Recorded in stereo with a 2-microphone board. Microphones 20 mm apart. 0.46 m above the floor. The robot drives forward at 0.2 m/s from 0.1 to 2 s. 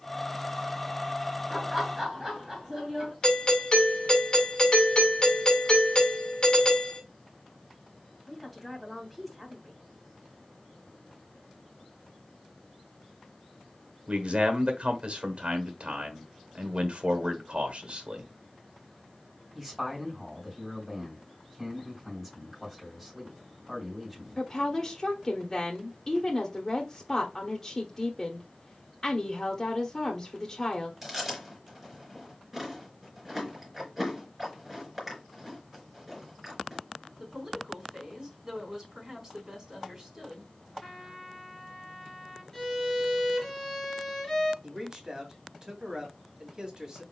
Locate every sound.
1.5 s laughter: 25° right (ahead or behind), 2.5 m
3.2 s a doorbell: 35° left (ahead or behind), 1.7 m
8.3 s a woman speaking: 5° right (ahead or behind), 2.5 m
14.1 s a man speaking: 55° right (ahead or behind), 1.2 m
19.6 s a man speaking: 10° right (ahead or behind), 3 m
24.4 s a woman speaking: 25° left (ahead or behind), 0.9 m
31.0 s chewing: 15° right (ahead or behind), 3.5 m
37.2 s a woman speaking: 25° right (ahead or behind), 3.5 m
40.8 s a trumpet: centre (ahead or behind), 3.5 m
42.5 s a violin: 15° left (ahead or behind), 4 m
44.6 s a man speaking: 35° right (ahead or behind), 2.5 m